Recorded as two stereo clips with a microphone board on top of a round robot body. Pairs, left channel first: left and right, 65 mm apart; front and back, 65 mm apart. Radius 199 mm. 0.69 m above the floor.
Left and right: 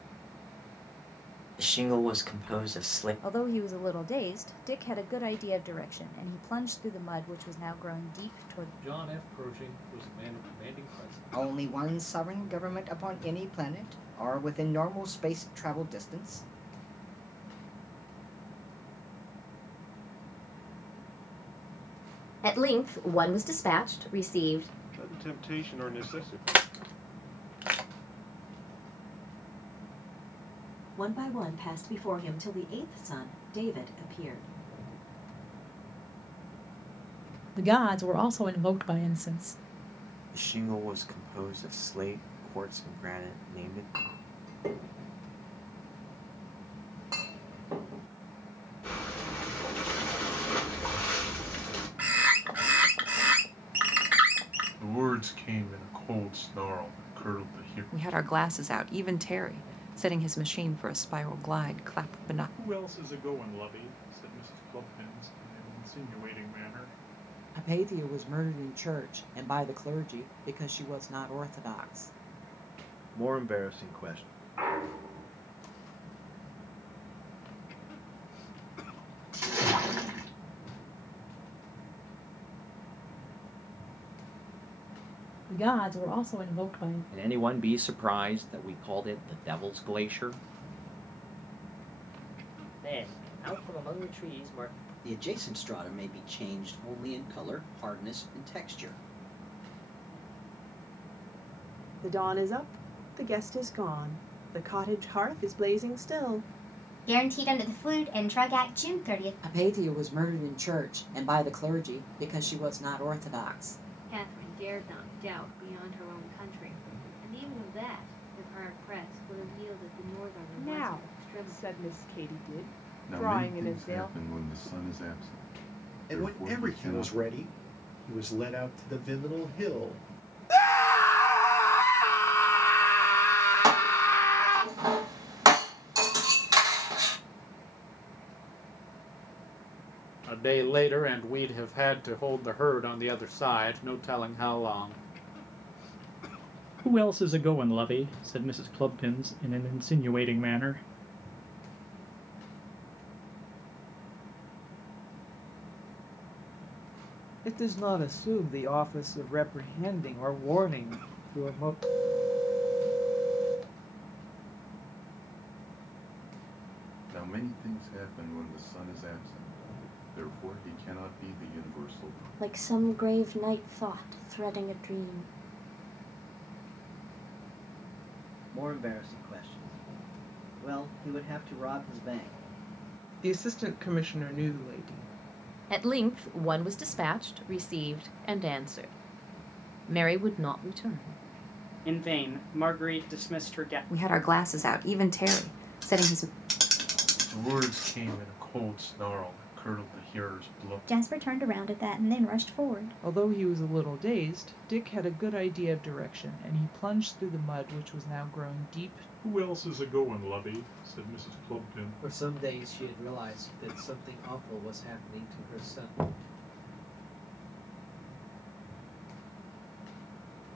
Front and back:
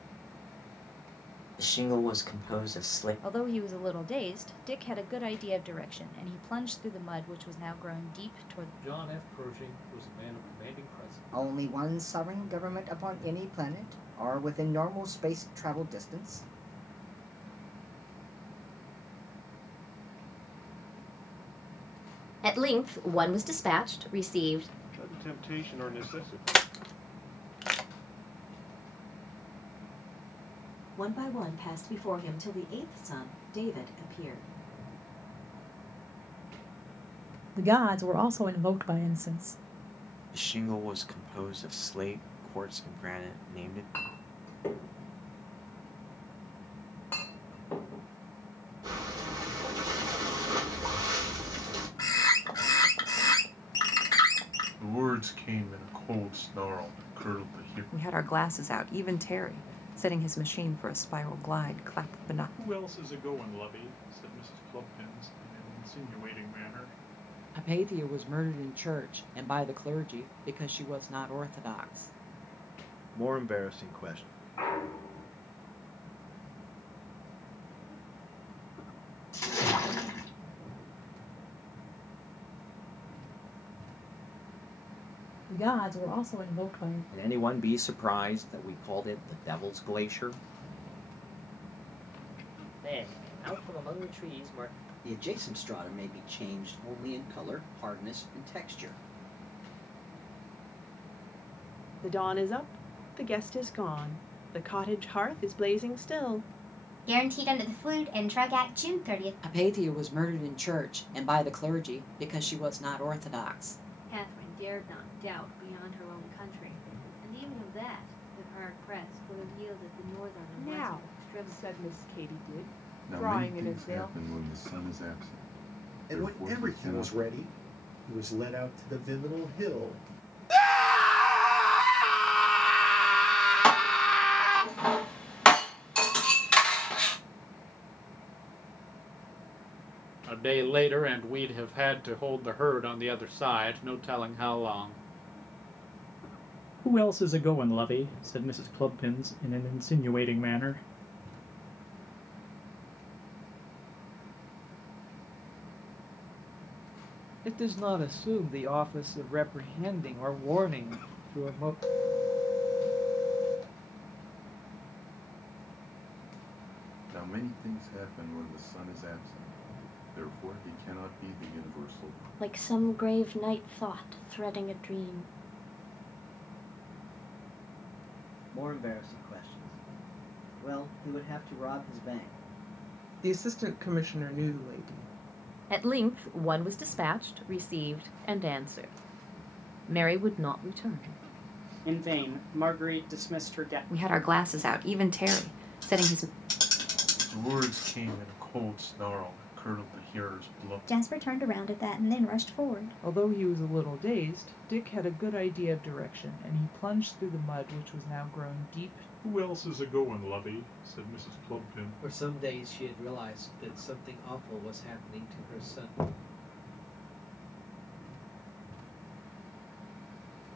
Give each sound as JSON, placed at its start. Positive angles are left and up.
{"t": 1.6, "sound": "a man speaking", "azimuth_deg": -10, "distance_m": 0.9}
{"t": 3.2, "sound": "a woman speaking", "azimuth_deg": 70, "distance_m": 0.5}
{"t": 8.8, "sound": "a man speaking", "azimuth_deg": -35, "distance_m": 1.6}
{"t": 11.3, "sound": "a man speaking", "azimuth_deg": 180, "distance_m": 0.6}
{"t": 22.4, "sound": "a woman speaking", "azimuth_deg": 100, "distance_m": 0.9}
{"t": 25.0, "sound": "a man speaking", "azimuth_deg": 35, "distance_m": 0.9}
{"t": 26.5, "sound": "crushing", "azimuth_deg": -75, "distance_m": 0.7}
{"t": 31.0, "sound": "a woman speaking", "azimuth_deg": 35, "distance_m": 1.3}
{"t": 37.6, "sound": "a woman speaking", "azimuth_deg": -170, "distance_m": 0.5}
{"t": 40.3, "sound": "a man speaking", "azimuth_deg": -95, "distance_m": 0.6}
{"t": 43.9, "sound": "a clink", "azimuth_deg": -55, "distance_m": 0.9}
{"t": 48.8, "sound": "breathing", "azimuth_deg": 165, "distance_m": 0.7}
{"t": 52.0, "sound": "a bird", "azimuth_deg": -20, "distance_m": 0.6}
{"t": 54.8, "sound": "a man speaking", "azimuth_deg": -140, "distance_m": 1.2}
{"t": 57.9, "sound": "a woman speaking", "azimuth_deg": -15, "distance_m": 0.5}
{"t": 62.6, "sound": "a man speaking", "azimuth_deg": -60, "distance_m": 1.1}
{"t": 67.5, "sound": "a woman speaking", "azimuth_deg": -120, "distance_m": 0.6}
{"t": 73.2, "sound": "a man speaking", "azimuth_deg": -120, "distance_m": 0.6}
{"t": 74.6, "sound": "a clunk", "azimuth_deg": -35, "distance_m": 1.0}
{"t": 79.3, "sound": "a splash", "azimuth_deg": -40, "distance_m": 1.3}
{"t": 85.5, "sound": "a woman speaking", "azimuth_deg": 25, "distance_m": 0.6}
{"t": 87.1, "sound": "a man speaking", "azimuth_deg": -25, "distance_m": 0.6}
{"t": 92.8, "sound": "a man speaking", "azimuth_deg": 120, "distance_m": 1.1}
{"t": 95.0, "sound": "a man speaking", "azimuth_deg": 180, "distance_m": 1.1}
{"t": 102.0, "sound": "a woman speaking", "azimuth_deg": -70, "distance_m": 0.6}
{"t": 107.1, "sound": "a woman speaking", "azimuth_deg": 130, "distance_m": 1.1}
{"t": 109.4, "sound": "a woman speaking", "azimuth_deg": -90, "distance_m": 1.0}
{"t": 114.1, "sound": "a woman speaking", "azimuth_deg": -40, "distance_m": 1.4}
{"t": 120.6, "sound": "a woman speaking", "azimuth_deg": 45, "distance_m": 0.6}
{"t": 123.1, "sound": "a man speaking", "azimuth_deg": 160, "distance_m": 1.3}
{"t": 126.1, "sound": "a man speaking", "azimuth_deg": 170, "distance_m": 1.1}
{"t": 130.5, "sound": "a scream", "azimuth_deg": 80, "distance_m": 0.8}
{"t": 133.6, "sound": "dishes clattering", "azimuth_deg": -75, "distance_m": 0.7}
{"t": 140.3, "sound": "a man speaking", "azimuth_deg": 120, "distance_m": 0.7}
{"t": 146.8, "sound": "a man speaking", "azimuth_deg": -25, "distance_m": 0.5}
{"t": 157.4, "sound": "a man speaking", "azimuth_deg": 120, "distance_m": 0.6}
{"t": 161.8, "sound": "a phone ringing", "azimuth_deg": -5, "distance_m": 1.0}
{"t": 167.1, "sound": "a man speaking", "azimuth_deg": -140, "distance_m": 1.2}
{"t": 172.4, "sound": "a woman speaking", "azimuth_deg": -65, "distance_m": 0.8}
{"t": 178.5, "sound": "a man speaking", "azimuth_deg": -25, "distance_m": 0.8}
{"t": 183.2, "sound": "a woman speaking", "azimuth_deg": -165, "distance_m": 0.7}
{"t": 185.7, "sound": "a woman speaking", "azimuth_deg": -150, "distance_m": 0.5}
{"t": 191.8, "sound": "a man speaking", "azimuth_deg": 160, "distance_m": 0.8}
{"t": 193.9, "sound": "a woman speaking", "azimuth_deg": 120, "distance_m": 0.7}
{"t": 195.3, "sound": "tapping", "azimuth_deg": -5, "distance_m": 0.5}
{"t": 197.3, "sound": "a man speaking", "azimuth_deg": -140, "distance_m": 1.3}
{"t": 200.9, "sound": "a woman speaking", "azimuth_deg": -40, "distance_m": 0.6}
{"t": 203.0, "sound": "a woman speaking", "azimuth_deg": -20, "distance_m": 0.5}
{"t": 209.2, "sound": "a man speaking", "azimuth_deg": -45, "distance_m": 1.6}
{"t": 212.0, "sound": "a man speaking", "azimuth_deg": -70, "distance_m": 1.3}
{"t": 216.0, "sound": "knocking", "azimuth_deg": -30, "distance_m": 0.7}